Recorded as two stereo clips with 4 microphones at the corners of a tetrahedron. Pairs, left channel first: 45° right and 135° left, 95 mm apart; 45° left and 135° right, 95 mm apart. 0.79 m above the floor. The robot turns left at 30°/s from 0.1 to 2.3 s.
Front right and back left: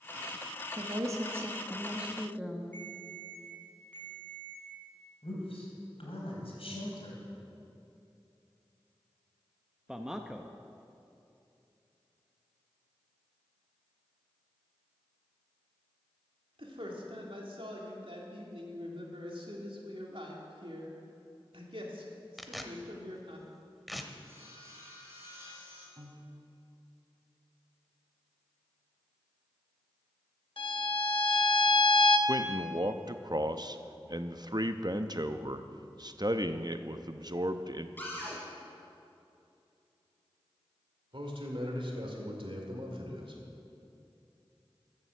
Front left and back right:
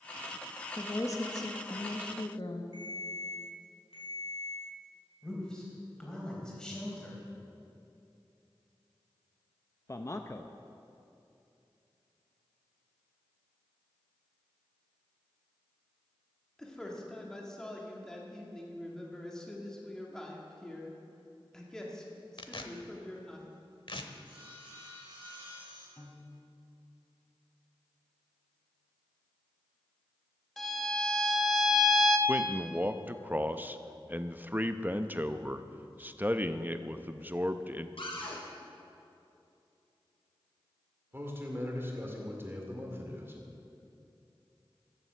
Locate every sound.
0.8 s a woman speaking: 95° left, 1.0 m; by 2.6 s 50° left, 1.0 m
2.7 s a ringtone: 30° left, 5 m
5.2 s a man speaking: 40° right, 3.5 m
9.9 s a man speaking: 60° left, 0.5 m
16.6 s a man speaking: 125° left, 2 m
22.4 s tearing paper: 45° left, 0.9 m
24.2 s sawing: 165° right, 4 m
26.0 s a piano: 110° left, 1.5 m
30.6 s a violin: 40° right, 1.0 m
32.3 s a man speaking: 155° left, 0.5 m
38.0 s a cupboard door: 25° left, 3 m
41.1 s a man speaking: 160° left, 2 m